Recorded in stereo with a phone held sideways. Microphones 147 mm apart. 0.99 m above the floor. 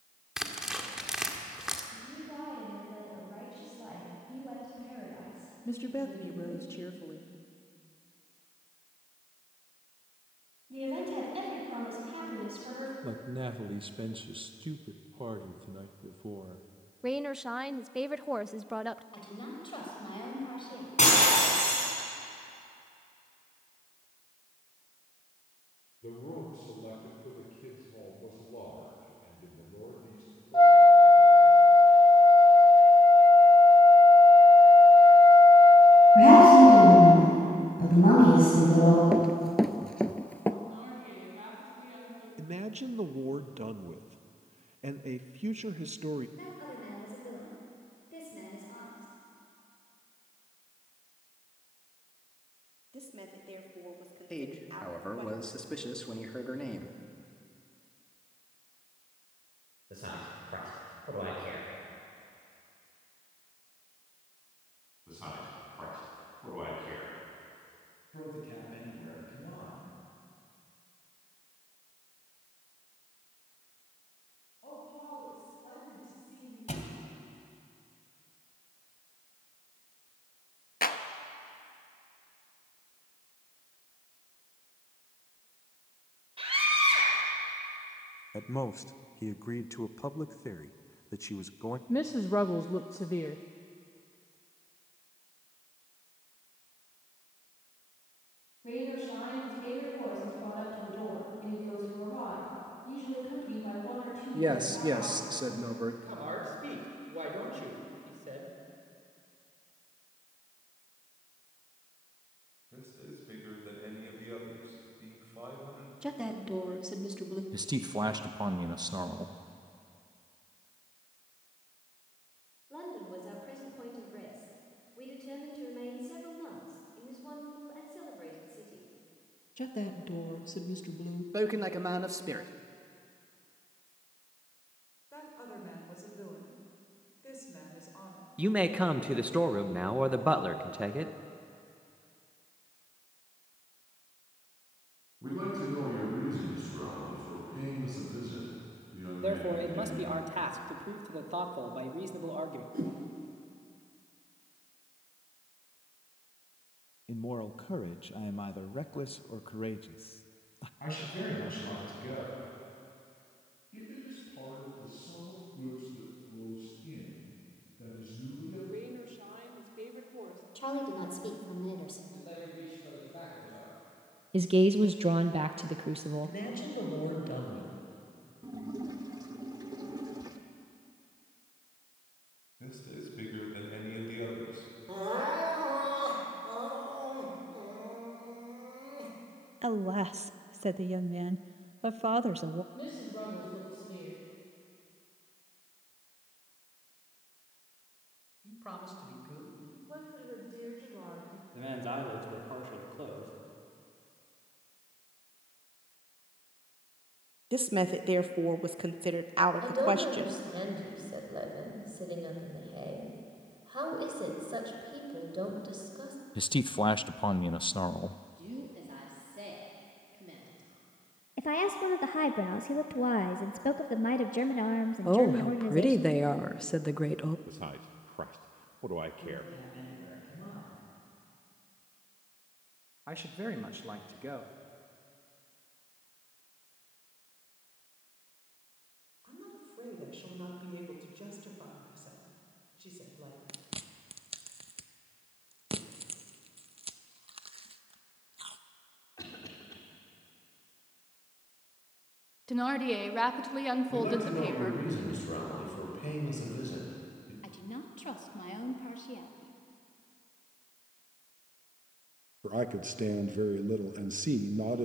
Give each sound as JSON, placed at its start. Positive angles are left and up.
{"t": 0.4, "sound": "tearing paper", "side_deg": -5, "distance_m": 2.0}
{"t": 1.9, "sound": "a woman speaking", "side_deg": -5, "distance_m": 6.0}
{"t": 5.7, "sound": "a woman speaking", "side_deg": 20, "distance_m": 1.9}
{"t": 10.7, "sound": "a woman speaking", "side_deg": -40, "distance_m": 6.5}
{"t": 13.0, "sound": "a man speaking", "side_deg": -35, "distance_m": 1.0}
{"t": 17.0, "sound": "a woman speaking", "side_deg": -5, "distance_m": 0.5}
{"t": 19.1, "sound": "a woman speaking", "side_deg": 35, "distance_m": 5.5}
{"t": 21.0, "sound": "breaking glass", "side_deg": 55, "distance_m": 5.5}
{"t": 26.0, "sound": "a man speaking", "side_deg": 70, "distance_m": 3.0}
{"t": 30.5, "sound": "a flute", "side_deg": 30, "distance_m": 0.9}
{"t": 36.1, "sound": "a woman speaking", "side_deg": 75, "distance_m": 5.5}
{"t": 39.1, "sound": "running footsteps", "side_deg": -10, "distance_m": 1.0}
{"t": 40.6, "sound": "a woman speaking", "side_deg": -50, "distance_m": 7.0}
{"t": 42.4, "sound": "a man speaking", "side_deg": -50, "distance_m": 0.9}
{"t": 46.4, "sound": "a woman speaking", "side_deg": 80, "distance_m": 3.5}
{"t": 52.9, "sound": "a woman speaking", "side_deg": -40, "distance_m": 2.0}
{"t": 54.3, "sound": "a man speaking", "side_deg": 5, "distance_m": 1.9}
{"t": 59.9, "sound": "a man speaking", "side_deg": -80, "distance_m": 3.5}
{"t": 65.1, "sound": "a man speaking", "side_deg": -10, "distance_m": 9.5}
{"t": 68.1, "sound": "a man speaking", "side_deg": 75, "distance_m": 8.0}
{"t": 74.6, "sound": "a woman speaking", "side_deg": 70, "distance_m": 6.0}
{"t": 76.7, "sound": "a thud", "side_deg": 50, "distance_m": 2.0}
{"t": 80.8, "sound": "a clap", "side_deg": 80, "distance_m": 1.0}
{"t": 86.4, "sound": "a scream", "side_deg": -40, "distance_m": 5.0}
{"t": 88.3, "sound": "a man speaking", "side_deg": 20, "distance_m": 0.6}
{"t": 91.9, "sound": "a woman speaking", "side_deg": 20, "distance_m": 0.7}
{"t": 98.6, "sound": "a woman speaking", "side_deg": 50, "distance_m": 7.5}
{"t": 104.3, "sound": "a man speaking", "side_deg": -30, "distance_m": 1.5}
{"t": 106.0, "sound": "a woman speaking", "side_deg": -55, "distance_m": 4.0}
{"t": 112.7, "sound": "a man speaking", "side_deg": -15, "distance_m": 6.0}
{"t": 116.0, "sound": "a woman speaking", "side_deg": -5, "distance_m": 2.5}
{"t": 117.5, "sound": "a man speaking", "side_deg": -25, "distance_m": 0.9}
{"t": 122.7, "sound": "a woman speaking", "side_deg": 5, "distance_m": 3.5}
{"t": 129.6, "sound": "a woman speaking", "side_deg": 60, "distance_m": 1.5}
{"t": 131.3, "sound": "a man speaking", "side_deg": -20, "distance_m": 1.0}
{"t": 135.1, "sound": "a woman speaking", "side_deg": 20, "distance_m": 4.0}
{"t": 138.4, "sound": "a man speaking", "side_deg": -10, "distance_m": 0.9}
{"t": 145.2, "sound": "a man speaking", "side_deg": -25, "distance_m": 9.5}
{"t": 149.2, "sound": "a man speaking", "side_deg": -50, "distance_m": 1.8}
{"t": 152.7, "sound": "a whoosh", "side_deg": -80, "distance_m": 3.5}
{"t": 157.1, "sound": "a man speaking", "side_deg": 40, "distance_m": 0.6}
{"t": 160.8, "sound": "a man speaking", "side_deg": 75, "distance_m": 7.5}
{"t": 163.7, "sound": "a man speaking", "side_deg": 70, "distance_m": 5.0}
{"t": 168.7, "sound": "a woman speaking", "side_deg": -60, "distance_m": 3.0}
{"t": 170.6, "sound": "a woman speaking", "side_deg": 40, "distance_m": 3.0}
{"t": 172.1, "sound": "a man speaking", "side_deg": 35, "distance_m": 6.5}
{"t": 174.3, "sound": "a woman speaking", "side_deg": -40, "distance_m": 0.6}
{"t": 176.2, "sound": "a man speaking", "side_deg": 75, "distance_m": 4.5}
{"t": 178.4, "sound": "a splash", "side_deg": -25, "distance_m": 1.3}
{"t": 182.6, "sound": "a man speaking", "side_deg": 70, "distance_m": 4.5}
{"t": 184.9, "sound": "crying", "side_deg": -35, "distance_m": 3.5}
{"t": 189.6, "sound": "a woman speaking", "side_deg": -45, "distance_m": 0.6}
{"t": 192.7, "sound": "a woman speaking", "side_deg": 35, "distance_m": 4.0}
{"t": 198.4, "sound": "a man speaking", "side_deg": 0, "distance_m": 5.0}
{"t": 199.9, "sound": "a woman speaking", "side_deg": -20, "distance_m": 3.0}
{"t": 201.5, "sound": "a man speaking", "side_deg": -45, "distance_m": 3.0}
{"t": 207.5, "sound": "a woman speaking", "side_deg": -35, "distance_m": 0.8}
{"t": 209.6, "sound": "a woman speaking", "side_deg": -35, "distance_m": 3.5}
{"t": 216.3, "sound": "a man speaking", "side_deg": 35, "distance_m": 0.5}
{"t": 218.4, "sound": "a woman speaking", "side_deg": -60, "distance_m": 2.5}
{"t": 221.4, "sound": "a woman speaking", "side_deg": 65, "distance_m": 0.6}
{"t": 225.1, "sound": "a woman speaking", "side_deg": 5, "distance_m": 0.8}
{"t": 227.5, "sound": "a man speaking", "side_deg": -60, "distance_m": 0.5}
{"t": 229.2, "sound": "a man speaking", "side_deg": 50, "distance_m": 9.0}
{"t": 233.1, "sound": "a man speaking", "side_deg": -15, "distance_m": 1.3}
{"t": 239.2, "sound": "a woman speaking", "side_deg": -40, "distance_m": 4.5}
{"t": 243.5, "sound": "chewing", "side_deg": -40, "distance_m": 0.7}
{"t": 249.2, "sound": "a cough", "side_deg": 25, "distance_m": 3.5}
{"t": 252.5, "sound": "a woman speaking", "side_deg": 0, "distance_m": 1.2}
{"t": 253.9, "sound": "a man speaking", "side_deg": 60, "distance_m": 4.5}
{"t": 257.4, "sound": "a woman speaking", "side_deg": 55, "distance_m": 1.8}
{"t": 262.4, "sound": "a man speaking", "side_deg": -60, "distance_m": 0.9}